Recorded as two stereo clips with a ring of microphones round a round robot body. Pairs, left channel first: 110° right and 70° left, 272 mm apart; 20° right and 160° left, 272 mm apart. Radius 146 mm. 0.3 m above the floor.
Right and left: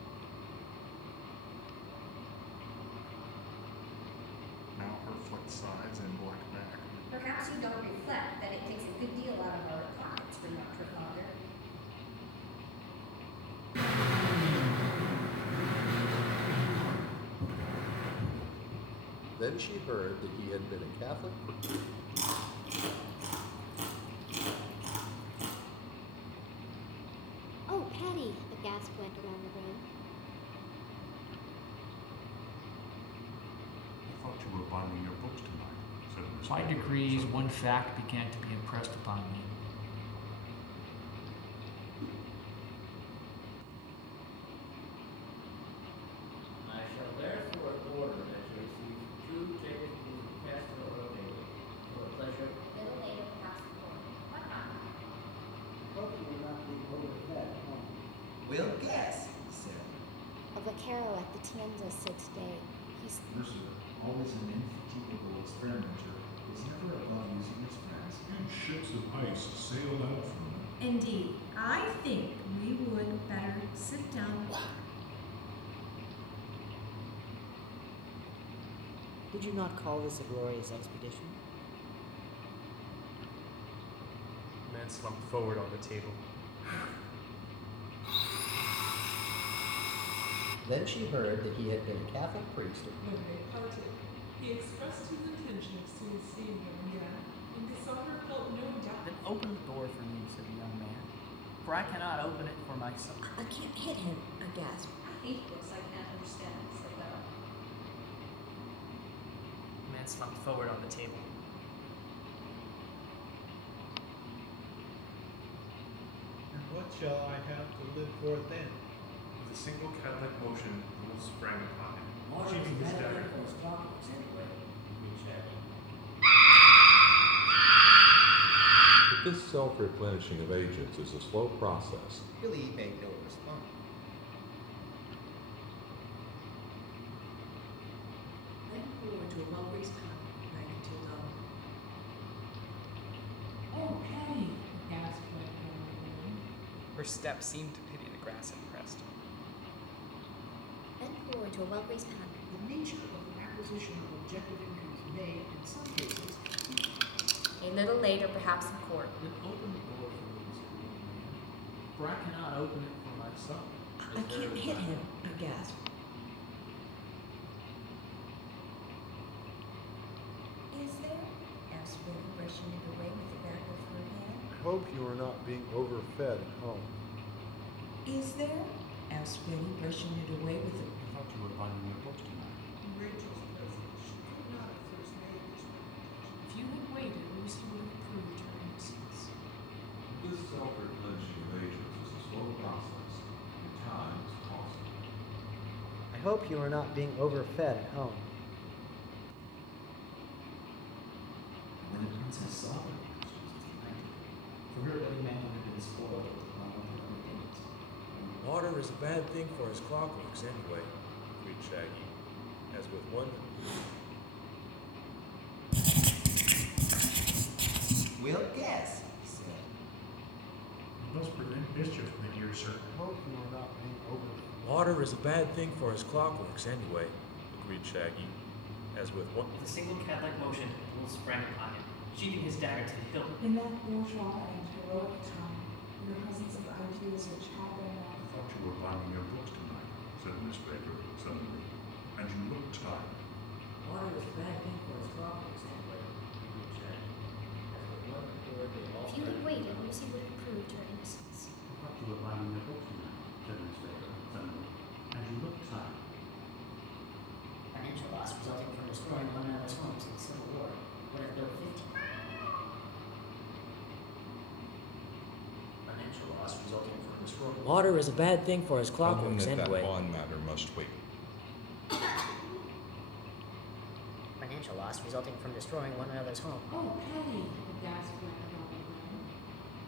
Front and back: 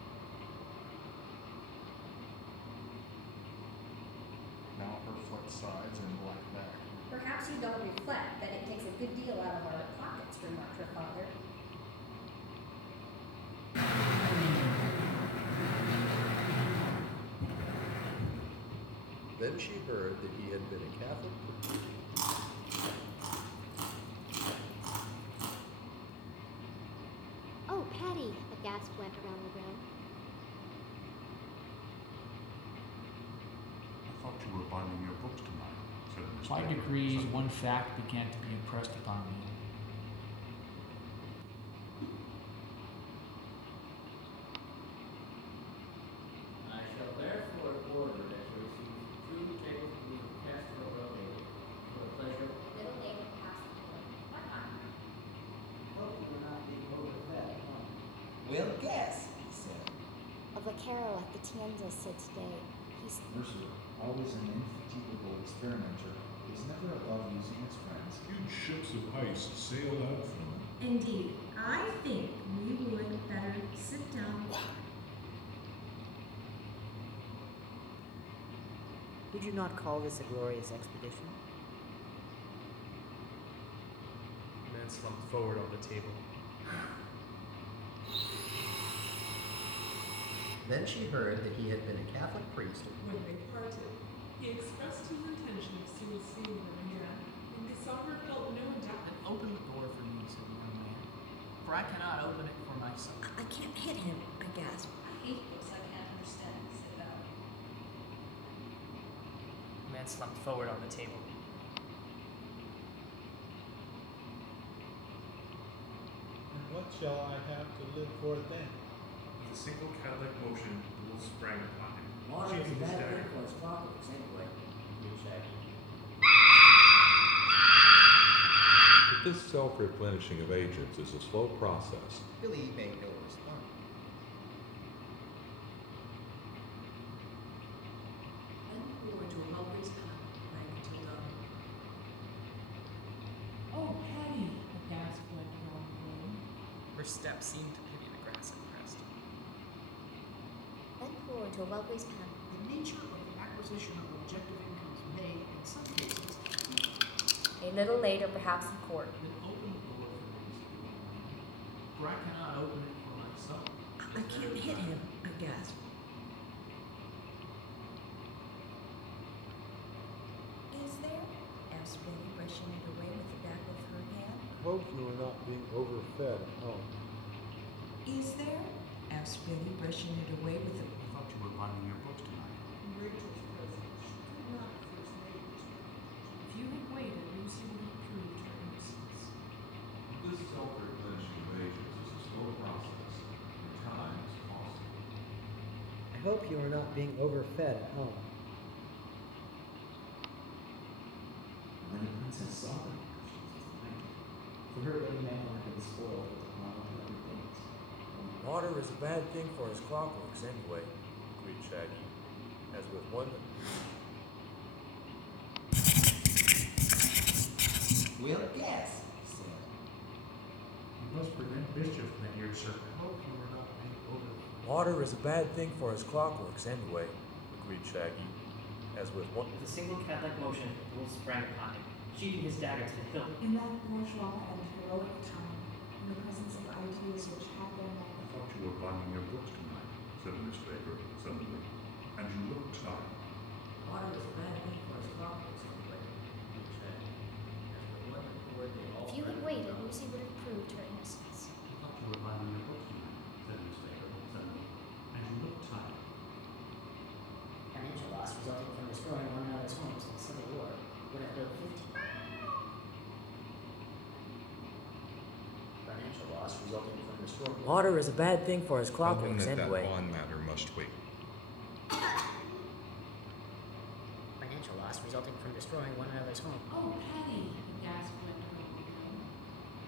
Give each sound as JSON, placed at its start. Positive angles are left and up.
{"t": 4.8, "sound": "a man speaking", "azimuth_deg": -95, "distance_m": 2.5}
{"t": 7.1, "sound": "a woman speaking", "azimuth_deg": 80, "distance_m": 6.0}
{"t": 13.8, "sound": "a drill", "azimuth_deg": 10, "distance_m": 7.0}
{"t": 19.4, "sound": "a man speaking", "azimuth_deg": -175, "distance_m": 1.5}
{"t": 21.6, "sound": "chewing", "azimuth_deg": 130, "distance_m": 2.5}
{"t": 27.7, "sound": "a woman speaking", "azimuth_deg": -105, "distance_m": 1.0}
{"t": 34.1, "sound": "a man speaking", "azimuth_deg": -115, "distance_m": 3.0}
{"t": 36.5, "sound": "a man speaking", "azimuth_deg": -90, "distance_m": 2.0}
{"t": 42.0, "sound": "a whoosh", "azimuth_deg": 25, "distance_m": 6.0}
{"t": 46.6, "sound": "a man speaking", "azimuth_deg": -65, "distance_m": 9.0}
{"t": 52.6, "sound": "a woman speaking", "azimuth_deg": 40, "distance_m": 9.0}
{"t": 55.8, "sound": "a man speaking", "azimuth_deg": -45, "distance_m": 8.5}
{"t": 58.5, "sound": "a man speaking", "azimuth_deg": 90, "distance_m": 3.0}
{"t": 60.5, "sound": "a woman speaking", "azimuth_deg": 110, "distance_m": 1.0}
{"t": 63.3, "sound": "a man speaking", "azimuth_deg": 95, "distance_m": 6.0}
{"t": 68.3, "sound": "a man speaking", "azimuth_deg": 35, "distance_m": 4.5}
{"t": 70.8, "sound": "a woman speaking", "azimuth_deg": -150, "distance_m": 4.5}
{"t": 74.5, "sound": "whispering", "azimuth_deg": 15, "distance_m": 0.9}
{"t": 79.3, "sound": "a man speaking", "azimuth_deg": 90, "distance_m": 0.8}
{"t": 84.7, "sound": "a man speaking", "azimuth_deg": -20, "distance_m": 1.5}
{"t": 86.6, "sound": "whispering", "azimuth_deg": -125, "distance_m": 4.5}
{"t": 88.0, "sound": "a blender", "azimuth_deg": -135, "distance_m": 1.2}
{"t": 90.7, "sound": "a man speaking", "azimuth_deg": 130, "distance_m": 1.4}
{"t": 93.0, "sound": "a woman speaking", "azimuth_deg": 35, "distance_m": 8.5}
{"t": 99.0, "sound": "a man speaking", "azimuth_deg": 165, "distance_m": 2.0}
{"t": 103.2, "sound": "a woman speaking", "azimuth_deg": 0, "distance_m": 1.8}
{"t": 105.0, "sound": "a woman speaking", "azimuth_deg": 10, "distance_m": 7.0}
{"t": 109.9, "sound": "a man speaking", "azimuth_deg": -110, "distance_m": 2.0}
{"t": 116.5, "sound": "a man speaking", "azimuth_deg": 95, "distance_m": 1.4}
{"t": 119.4, "sound": "a man speaking", "azimuth_deg": -75, "distance_m": 5.5}
{"t": 122.2, "sound": "a man speaking", "azimuth_deg": 75, "distance_m": 7.0}
{"t": 126.2, "sound": "a scream", "azimuth_deg": 75, "distance_m": 1.6}
{"t": 129.1, "sound": "a man speaking", "azimuth_deg": 10, "distance_m": 1.2}
{"t": 132.4, "sound": "a man speaking", "azimuth_deg": 110, "distance_m": 1.4}
{"t": 138.7, "sound": "a woman speaking", "azimuth_deg": 120, "distance_m": 4.5}
{"t": 143.7, "sound": "a woman speaking", "azimuth_deg": 85, "distance_m": 8.0}
{"t": 147.0, "sound": "a man speaking", "azimuth_deg": 160, "distance_m": 1.4}
{"t": 151.0, "sound": "a woman speaking", "azimuth_deg": -95, "distance_m": 1.7}
{"t": 152.5, "sound": "a man speaking", "azimuth_deg": 10, "distance_m": 3.0}
{"t": 155.8, "sound": "a crack", "azimuth_deg": 25, "distance_m": 0.7}
{"t": 157.6, "sound": "a woman speaking", "azimuth_deg": -105, "distance_m": 1.9}
{"t": 159.2, "sound": "a man speaking", "azimuth_deg": 180, "distance_m": 2.5}
{"t": 164.0, "sound": "a woman speaking", "azimuth_deg": 125, "distance_m": 1.2}
{"t": 170.7, "sound": "a woman speaking", "azimuth_deg": 20, "distance_m": 2.5}
{"t": 174.5, "sound": "a man speaking", "azimuth_deg": 160, "distance_m": 1.2}
{"t": 178.1, "sound": "a woman speaking", "azimuth_deg": -50, "distance_m": 3.0}
{"t": 181.0, "sound": "a man speaking", "azimuth_deg": 0, "distance_m": 2.5}
{"t": 182.8, "sound": "a woman speaking", "azimuth_deg": -95, "distance_m": 6.0}
{"t": 186.4, "sound": "a woman speaking", "azimuth_deg": -120, "distance_m": 3.0}
{"t": 190.1, "sound": "a man speaking", "azimuth_deg": -60, "distance_m": 8.5}
{"t": 196.1, "sound": "a man speaking", "azimuth_deg": 155, "distance_m": 1.1}
{"t": 201.8, "sound": "a man speaking", "azimuth_deg": -120, "distance_m": 5.0}
{"t": 208.4, "sound": "a man speaking", "azimuth_deg": -125, "distance_m": 1.7}
{"t": 213.5, "sound": "a whoosh", "azimuth_deg": 0, "distance_m": 3.5}
{"t": 215.7, "sound": "writing", "azimuth_deg": -5, "distance_m": 1.0}
{"t": 218.2, "sound": "a man speaking", "azimuth_deg": 85, "distance_m": 2.5}
{"t": 221.0, "sound": "a man speaking", "azimuth_deg": -100, "distance_m": 5.0}
{"t": 222.8, "sound": "a man speaking", "azimuth_deg": 175, "distance_m": 2.5}
{"t": 224.6, "sound": "a man speaking", "azimuth_deg": -100, "distance_m": 1.3}
{"t": 229.5, "sound": "a man speaking", "azimuth_deg": -120, "distance_m": 7.0}
{"t": 233.4, "sound": "a woman speaking", "azimuth_deg": 15, "distance_m": 5.0}
{"t": 238.2, "sound": "a man speaking", "azimuth_deg": -120, "distance_m": 6.0}
{"t": 243.8, "sound": "a man speaking", "azimuth_deg": -50, "distance_m": 3.5}
{"t": 249.0, "sound": "a woman speaking", "azimuth_deg": -110, "distance_m": 2.0}
{"t": 251.7, "sound": "a man speaking", "azimuth_deg": -15, "distance_m": 3.5}
{"t": 257.7, "sound": "a man speaking", "azimuth_deg": -105, "distance_m": 8.0}
{"t": 261.9, "sound": "a cat meowing", "azimuth_deg": -110, "distance_m": 4.0}
{"t": 265.9, "sound": "a man speaking", "azimuth_deg": -120, "distance_m": 9.5}
{"t": 267.6, "sound": "a man speaking", "azimuth_deg": -95, "distance_m": 0.9}
{"t": 269.0, "sound": "a man speaking", "azimuth_deg": -50, "distance_m": 1.4}
{"t": 271.9, "sound": "a cough", "azimuth_deg": -40, "distance_m": 3.5}
{"t": 274.4, "sound": "a man speaking", "azimuth_deg": -25, "distance_m": 1.2}
{"t": 276.7, "sound": "a woman speaking", "azimuth_deg": -35, "distance_m": 4.5}